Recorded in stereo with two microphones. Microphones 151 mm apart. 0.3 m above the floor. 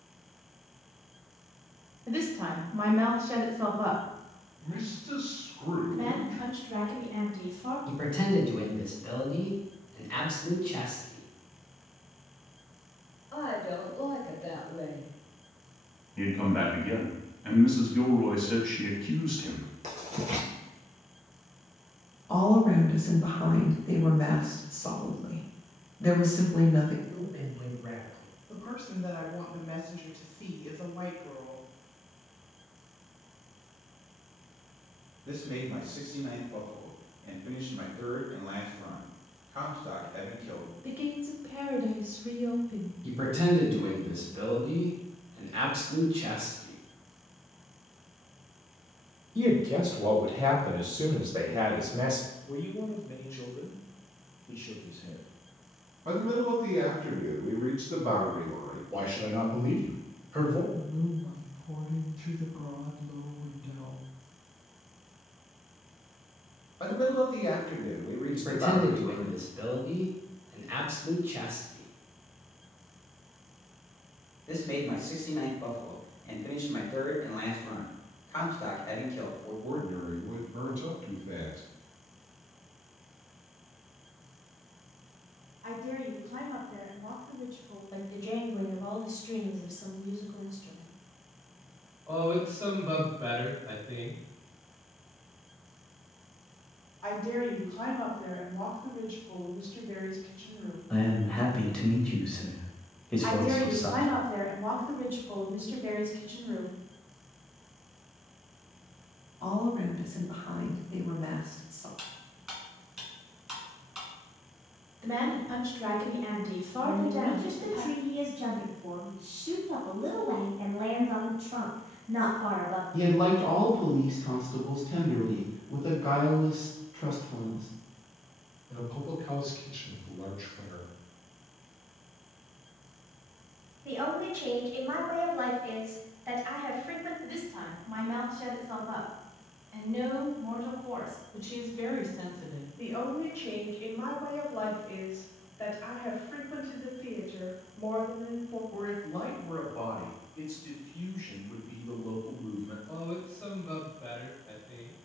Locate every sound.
2.1 s a woman speaking: 20° right (ahead or behind), 0.9 m
4.6 s a man speaking: 45° right (ahead or behind), 1.8 m
5.9 s a woman speaking: 50° right (ahead or behind), 2.0 m
7.9 s a man speaking: 10° left (ahead or behind), 1.3 m
13.3 s a woman speaking: 15° left (ahead or behind), 1.5 m
16.2 s a man speaking: 5° left (ahead or behind), 1.6 m
19.8 s writing: 50° right (ahead or behind), 1.0 m
22.3 s a woman speaking: 20° left (ahead or behind), 0.9 m
27.1 s a man speaking: centre (ahead or behind), 1.6 m
28.5 s a woman speaking: 15° left (ahead or behind), 1.1 m
35.2 s a man speaking: 35° right (ahead or behind), 1.4 m
40.8 s a woman speaking: 15° right (ahead or behind), 1.0 m
43.0 s a man speaking: 40° right (ahead or behind), 1.5 m
49.4 s a man speaking: 30° right (ahead or behind), 0.9 m
52.4 s a man speaking: 20° left (ahead or behind), 0.9 m
56.0 s a man speaking: 55° right (ahead or behind), 1.8 m
58.9 s a man speaking: 10° right (ahead or behind), 1.4 m
60.7 s a woman speaking: 10° right (ahead or behind), 1.7 m
66.8 s a man speaking: 30° left (ahead or behind), 1.0 m
68.3 s a man speaking: 15° right (ahead or behind), 1.0 m
74.5 s a man speaking: 20° left (ahead or behind), 1.3 m
79.6 s a man speaking: 55° right (ahead or behind), 1.9 m
85.6 s a woman speaking: 60° right (ahead or behind), 2.0 m
87.9 s a woman speaking: 25° left (ahead or behind), 1.0 m
92.1 s a man speaking: 20° right (ahead or behind), 1.6 m
97.0 s a woman speaking: 10° left (ahead or behind), 1.5 m
100.9 s a man speaking: 5° left (ahead or behind), 0.9 m
103.2 s a woman speaking: 15° right (ahead or behind), 1.8 m
109.4 s a woman speaking: 40° right (ahead or behind), 1.8 m
112.0 s cutlery clinking: 5° right (ahead or behind), 1.7 m
115.0 s a woman speaking: 20° right (ahead or behind), 1.1 m
116.8 s a woman speaking: 45° right (ahead or behind), 1.4 m
122.9 s a man speaking: 25° left (ahead or behind), 1.2 m
128.7 s a man speaking: 5° left (ahead or behind), 1.3 m
133.8 s a woman speaking: 15° right (ahead or behind), 1.8 m
137.2 s a woman speaking: 20° right (ahead or behind), 1.7 m
141.3 s a woman speaking: 20° left (ahead or behind), 1.1 m
142.8 s a woman speaking: 15° left (ahead or behind), 1.6 m
148.7 s a man speaking: 20° left (ahead or behind), 1.3 m
152.9 s a man speaking: 10° left (ahead or behind), 1.5 m